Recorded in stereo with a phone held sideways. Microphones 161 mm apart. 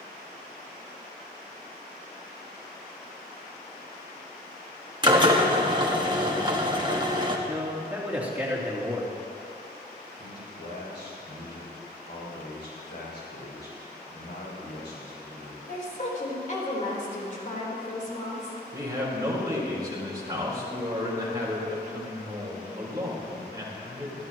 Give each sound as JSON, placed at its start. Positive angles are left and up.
{"t": 5.0, "sound": "a drill", "side_deg": -25, "distance_m": 1.7}
{"t": 7.5, "sound": "a man speaking", "side_deg": -10, "distance_m": 3.5}
{"t": 10.2, "sound": "a man speaking", "side_deg": 85, "distance_m": 6.5}
{"t": 15.7, "sound": "a woman speaking", "side_deg": 50, "distance_m": 4.0}
{"t": 18.7, "sound": "a man speaking", "side_deg": -25, "distance_m": 4.5}